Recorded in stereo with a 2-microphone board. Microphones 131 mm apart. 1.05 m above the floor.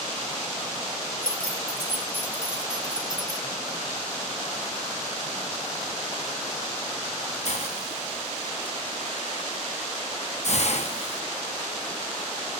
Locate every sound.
1.2 s keys jangling: 30° right (ahead or behind), 3.5 m; by 3.5 s centre (ahead or behind), 3.5 m
7.5 s a hiss: 55° left (ahead or behind), 0.8 m